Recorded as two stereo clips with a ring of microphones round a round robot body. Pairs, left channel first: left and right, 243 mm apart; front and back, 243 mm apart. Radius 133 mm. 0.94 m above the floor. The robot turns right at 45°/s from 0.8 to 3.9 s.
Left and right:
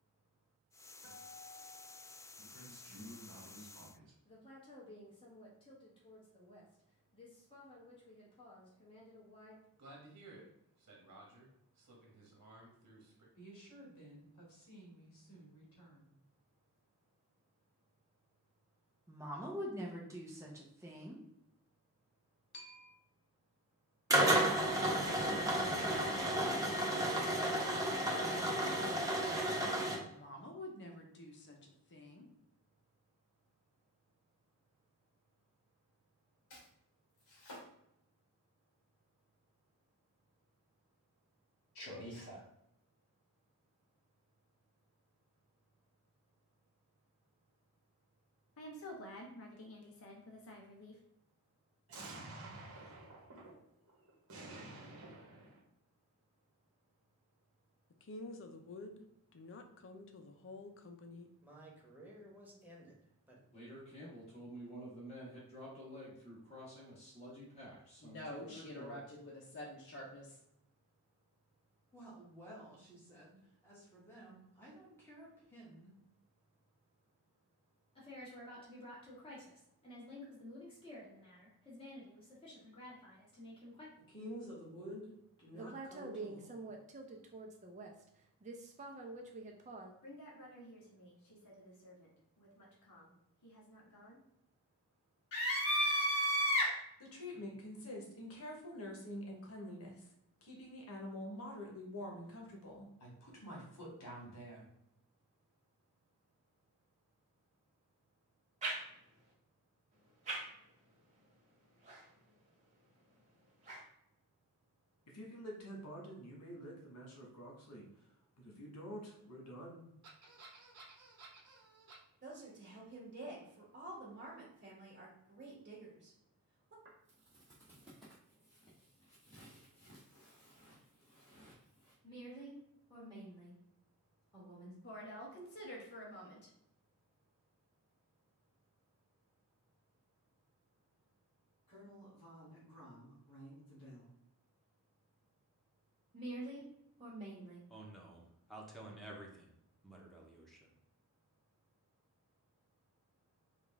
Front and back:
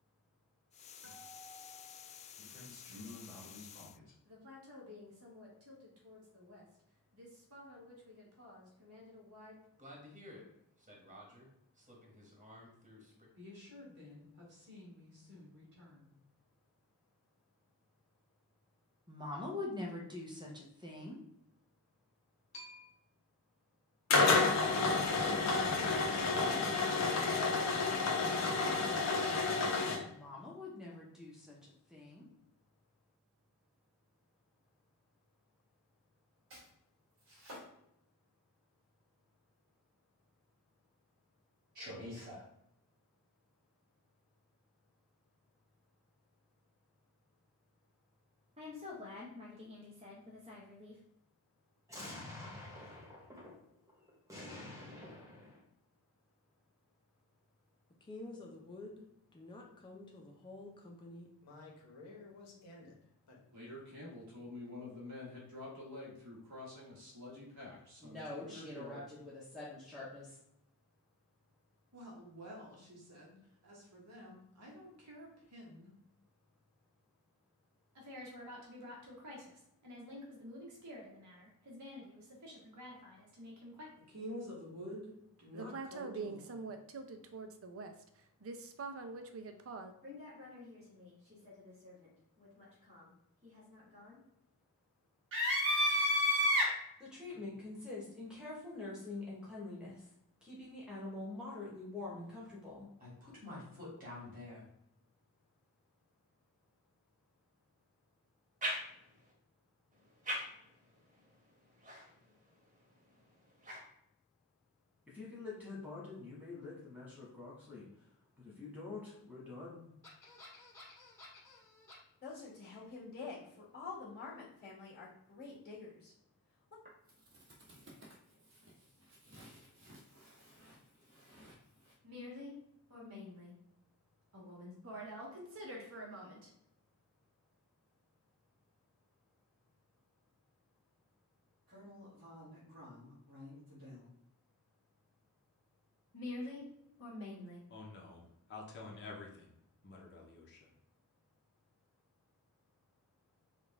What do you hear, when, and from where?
1.0 s a guitar: 155° right, 1.2 m; by 2.2 s 100° right, 1.2 m
2.4 s a man speaking: 130° right, 1.8 m; by 4.2 s 60° right, 1.8 m
4.2 s a woman speaking: 160° left, 1.4 m
9.8 s a man speaking: 120° right, 1.1 m
13.3 s a woman speaking: 130° left, 1.9 m
19.1 s a woman speaking: 145° right, 0.8 m
22.5 s a bell: 60° left, 0.8 m
24.1 s a drill: 15° right, 1.0 m
30.1 s a woman speaking: 95° left, 0.8 m
36.5 s chopping: 135° left, 2 m
41.8 s a man speaking: 120° left, 2 m
48.6 s a woman speaking: 115° left, 0.6 m
51.9 s an explosion: 105° right, 1.2 m
57.9 s a woman speaking: 70° left, 0.6 m
61.4 s a man speaking: 5° right, 1.3 m
63.5 s a man speaking: 160° left, 1.6 m
68.0 s a woman speaking: 90° left, 0.8 m
71.9 s a woman speaking: 170° left, 1.4 m
78.0 s a woman speaking: 160° left, 1.5 m
84.0 s a woman speaking: 160° left, 1.8 m
85.5 s a woman speaking: 150° right, 0.6 m
90.0 s a woman speaking: 110° left, 1.9 m
95.3 s a scream: 135° left, 1.4 m
97.0 s a woman speaking: 95° left, 1.1 m
103.0 s a woman speaking: 120° left, 1.9 m
108.6 s a whoosh: 140° right, 0.8 m
115.1 s a man speaking: 95° left, 1.4 m
120.0 s a squeak: 80° right, 1.9 m
122.2 s a woman speaking: 50° right, 1.6 m
126.8 s footsteps: 135° right, 1.3 m; by 131.9 s 125° left, 3 m
132.0 s a woman speaking: 165° left, 1.8 m
134.8 s a woman speaking: 140° left, 1.0 m
141.7 s a man speaking: 120° left, 2.5 m
146.1 s a woman speaking: 20° right, 1.5 m
147.7 s a man speaking: straight ahead, 1.0 m